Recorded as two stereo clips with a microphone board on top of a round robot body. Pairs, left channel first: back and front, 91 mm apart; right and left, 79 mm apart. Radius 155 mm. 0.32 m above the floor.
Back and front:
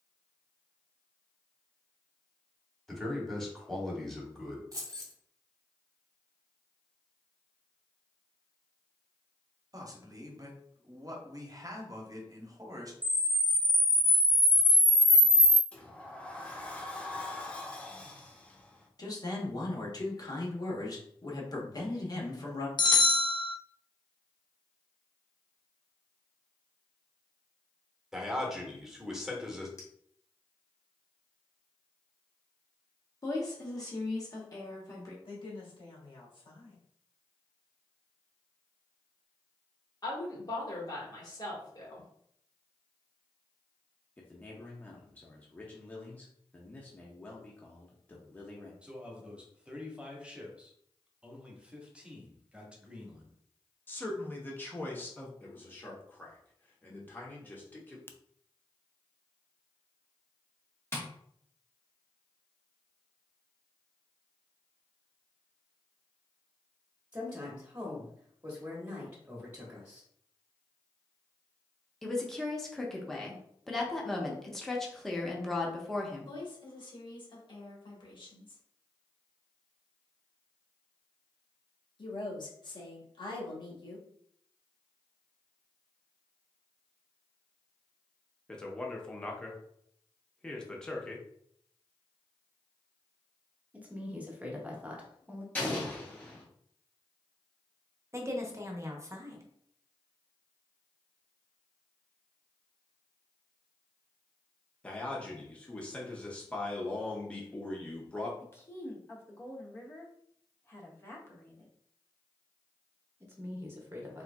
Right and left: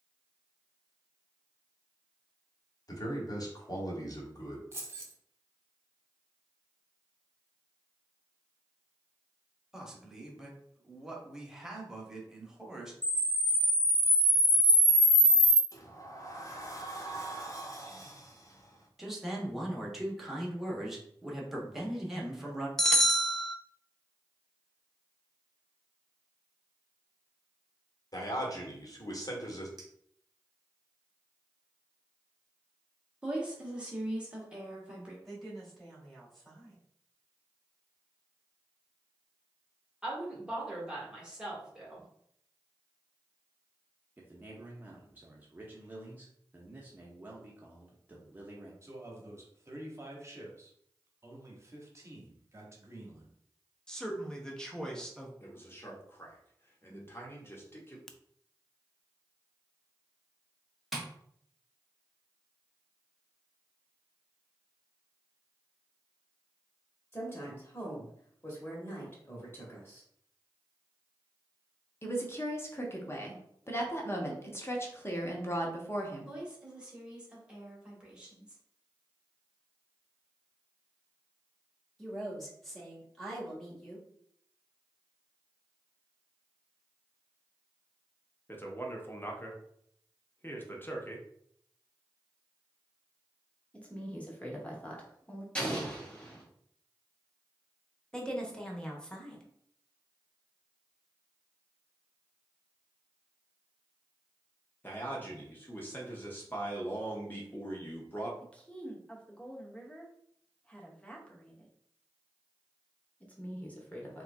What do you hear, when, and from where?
2.9 s a man speaking: 95° right, 1.4 m
4.7 s keys jangling: 40° left, 1.2 m
9.7 s a man speaking: 10° left, 1.1 m
13.0 s a camera shutter: 65° right, 1.1 m
15.7 s a sliding door: 110° right, 0.9 m
19.0 s a man speaking: 175° left, 1.3 m
22.8 s a bell: 175° right, 0.7 m
28.1 s a man speaking: 85° right, 1.3 m
29.8 s a clink: 125° left, 1.0 m
33.2 s a woman speaking: 160° left, 1.1 m
35.2 s a woman speaking: straight behind, 1.9 m
40.0 s a woman speaking: 165° left, 1.9 m
44.2 s a man speaking: 130° left, 0.9 m
48.8 s a man speaking: 70° left, 1.2 m
53.9 s a man speaking: 155° right, 1.2 m
55.4 s a man speaking: 125° right, 1.4 m
58.1 s a finger snap: 170° right, 0.6 m
60.9 s tapping: 175° left, 1.6 m
67.1 s a woman speaking: 65° right, 1.4 m
72.0 s a woman speaking: 100° right, 1.1 m
76.3 s a woman speaking: 165° left, 1.7 m
82.0 s a woman speaking: 175° right, 1.7 m
88.5 s a man speaking: 110° right, 1.0 m
93.7 s a woman speaking: 50° right, 1.2 m
95.5 s an explosion: 140° right, 1.6 m
98.1 s a woman speaking: 20° right, 1.0 m
104.8 s a man speaking: 115° right, 0.9 m
108.4 s a woman speaking: 150° right, 1.2 m
113.2 s a woman speaking: 35° right, 1.0 m